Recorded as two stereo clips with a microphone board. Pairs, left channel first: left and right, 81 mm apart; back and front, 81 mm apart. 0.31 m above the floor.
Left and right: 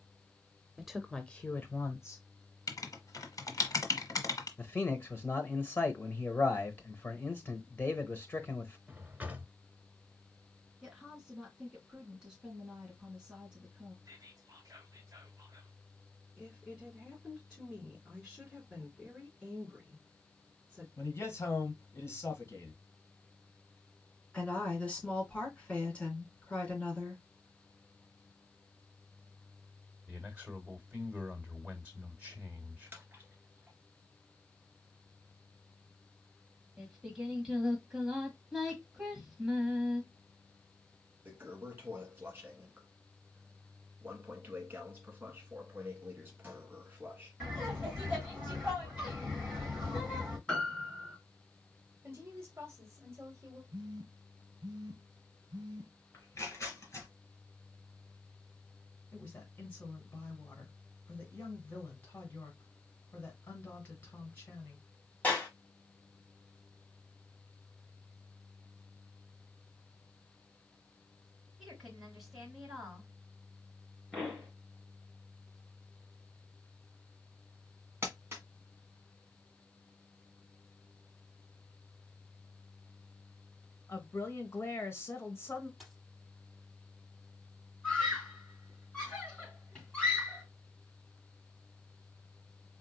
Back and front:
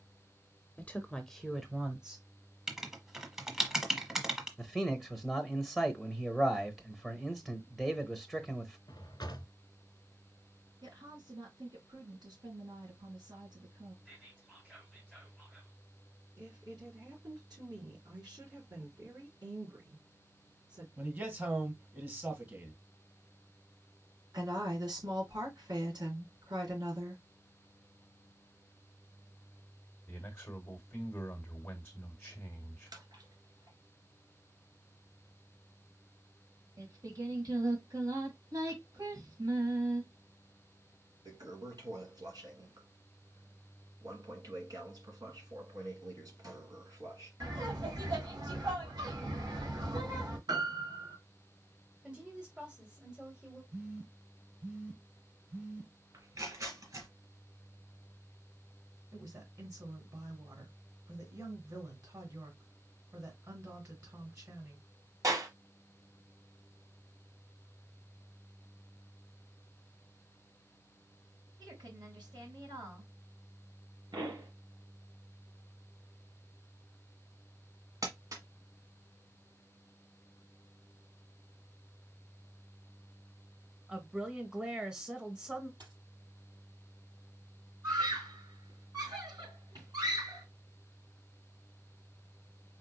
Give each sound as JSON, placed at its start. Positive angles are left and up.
{"t": 0.8, "sound": "a woman speaking", "azimuth_deg": -160, "distance_m": 0.9}
{"t": 2.7, "sound": "writing", "azimuth_deg": 80, "distance_m": 0.9}
{"t": 4.6, "sound": "a man speaking", "azimuth_deg": 85, "distance_m": 0.9}
{"t": 8.9, "sound": "a drawer", "azimuth_deg": -160, "distance_m": 0.8}
{"t": 10.8, "sound": "a woman speaking", "azimuth_deg": -10, "distance_m": 2.5}
{"t": 14.1, "sound": "whispering", "azimuth_deg": -70, "distance_m": 1.8}
{"t": 16.4, "sound": "a woman speaking", "azimuth_deg": 0, "distance_m": 3.0}
{"t": 21.0, "sound": "a man speaking", "azimuth_deg": 50, "distance_m": 1.7}
{"t": 24.3, "sound": "a woman speaking", "azimuth_deg": 20, "distance_m": 2.5}
{"t": 30.1, "sound": "a man speaking", "azimuth_deg": -150, "distance_m": 1.3}
{"t": 32.9, "sound": "a splash", "azimuth_deg": -30, "distance_m": 1.8}
{"t": 36.8, "sound": "singing", "azimuth_deg": -10, "distance_m": 1.9}
{"t": 41.2, "sound": "a toilet flushing", "azimuth_deg": -30, "distance_m": 1.7}
{"t": 47.4, "sound": "laughter", "azimuth_deg": -20, "distance_m": 3.5}
{"t": 50.5, "sound": "a piano", "azimuth_deg": 10, "distance_m": 2.5}
{"t": 52.0, "sound": "a woman speaking", "azimuth_deg": -70, "distance_m": 1.7}
{"t": 53.7, "sound": "a phone buzzing", "azimuth_deg": -70, "distance_m": 1.8}
{"t": 56.1, "sound": "tearing paper", "azimuth_deg": 35, "distance_m": 3.5}
{"t": 59.1, "sound": "a woman speaking", "azimuth_deg": 30, "distance_m": 2.5}
{"t": 65.2, "sound": "a clap", "azimuth_deg": 25, "distance_m": 2.0}
{"t": 71.6, "sound": "a woman speaking", "azimuth_deg": -5, "distance_m": 4.5}
{"t": 74.1, "sound": "a pop", "azimuth_deg": 5, "distance_m": 3.0}
{"t": 78.0, "sound": "crumpling", "azimuth_deg": -35, "distance_m": 1.6}
{"t": 83.9, "sound": "a woman speaking", "azimuth_deg": 70, "distance_m": 1.4}
{"t": 85.8, "sound": "a dropped coin", "azimuth_deg": 0, "distance_m": 4.0}
{"t": 87.8, "sound": "a scream", "azimuth_deg": 10, "distance_m": 3.5}